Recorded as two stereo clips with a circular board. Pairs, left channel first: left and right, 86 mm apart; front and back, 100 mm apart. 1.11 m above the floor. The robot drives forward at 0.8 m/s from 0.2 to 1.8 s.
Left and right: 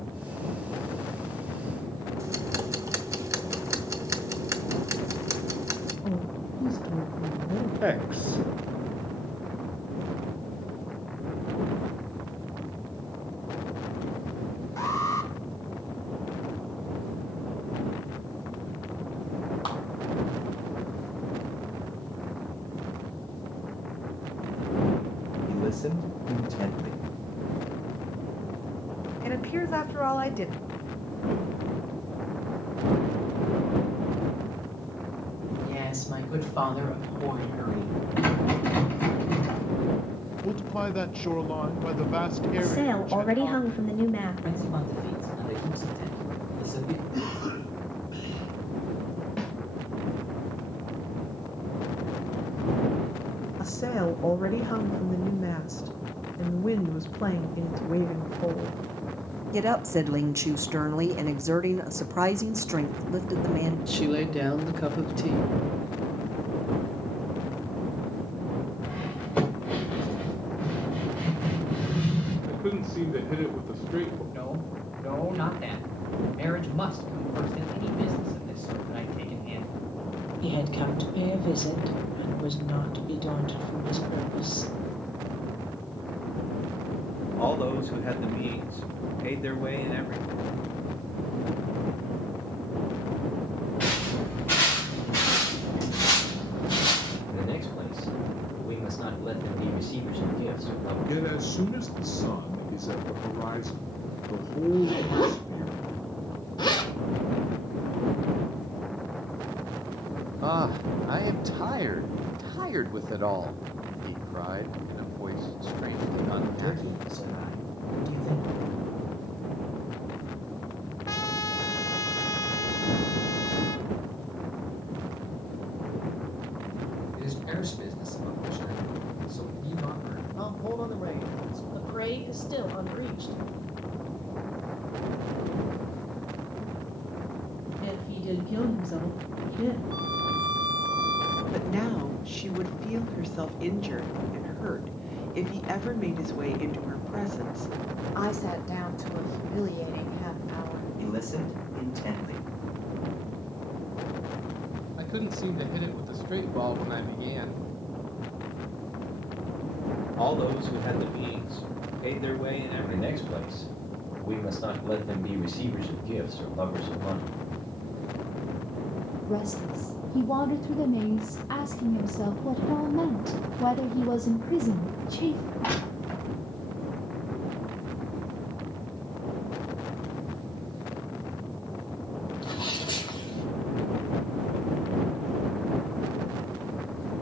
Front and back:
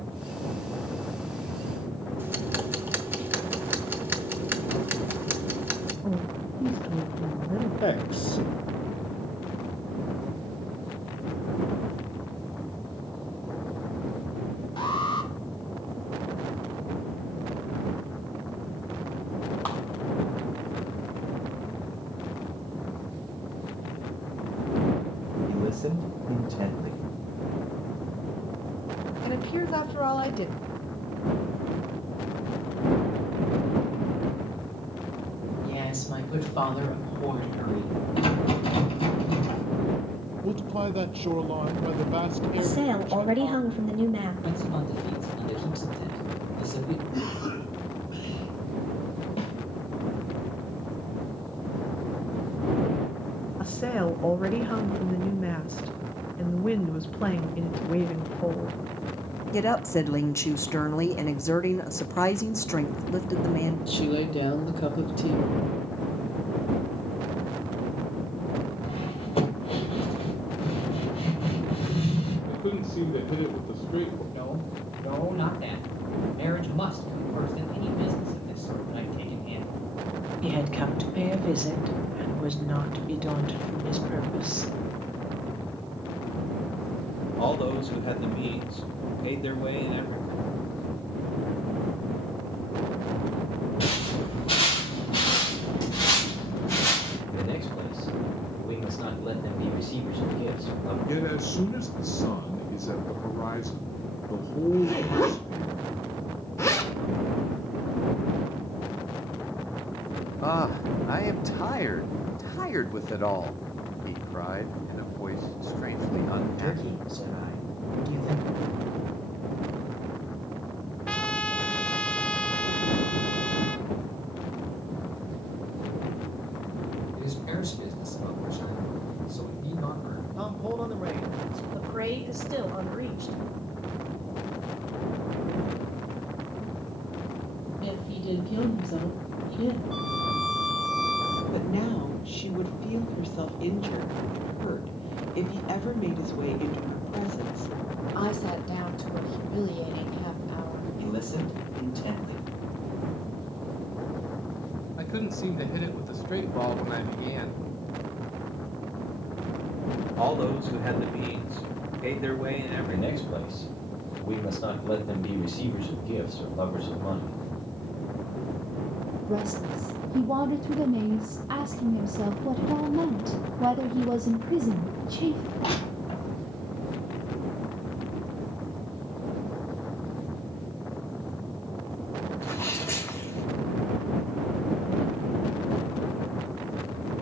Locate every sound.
2.2 s ticking: 120° right, 0.9 m
6.0 s a woman speaking: 110° left, 0.5 m
7.8 s a man speaking: 20° right, 1.2 m
14.8 s an alarm: 35° left, 1.5 m
19.6 s a clap: 75° left, 4 m
25.5 s a man speaking: 135° left, 0.9 m
29.2 s a woman speaking: 25° left, 1.0 m
35.6 s a woman speaking: 30° left, 5 m
38.2 s a rattle: 20° left, 3 m
40.4 s a man speaking: 170° left, 0.6 m
42.6 s a woman speaking: 160° left, 1.7 m
44.4 s a man speaking: 20° left, 3 m
47.1 s a cough: 50° left, 4 m
49.4 s a snare drum: 10° left, 1.6 m
53.6 s a woman speaking: 70° left, 0.7 m
59.5 s a woman speaking: 50° right, 0.8 m
63.9 s a woman speaking: 5° left, 1.6 m
68.8 s cutlery clinking: 15° left, 3.5 m
72.5 s a man speaking: 10° right, 1.3 m
74.3 s a man speaking: 10° left, 5 m
80.4 s a woman speaking: 100° left, 1.9 m
87.4 s a man speaking: 20° left, 1.6 m
93.8 s footsteps: 20° left, 5 m; by 97.2 s 70° left, 3.5 m
97.3 s a man speaking: 45° left, 4 m
101.1 s a man speaking: 50° left, 1.0 m
104.7 s a zipper: 60° left, 1.6 m
110.4 s a man speaking: 55° right, 0.7 m
116.6 s a man speaking: 135° left, 3.5 m
121.1 s a trumpet: 75° left, 0.6 m
127.2 s a man speaking: 55° left, 5 m
130.4 s a man speaking: 95° left, 0.8 m
131.7 s a woman speaking: 125° left, 2 m
137.8 s a woman speaking: 20° left, 1.9 m
139.9 s a violin: 95° right, 1.2 m
141.5 s a woman speaking: 5° left, 1.7 m
148.2 s a woman speaking: 35° left, 1.9 m
151.0 s a man speaking: 35° left, 4.5 m
155.0 s a man speaking: 55° right, 1.1 m
160.2 s a man speaking: 110° left, 3 m
162.8 s a man speaking: 40° left, 5.5 m
169.3 s a woman speaking: 135° left, 0.8 m
175.6 s crushing: 25° left, 5 m
182.4 s a sneeze: 65° left, 2 m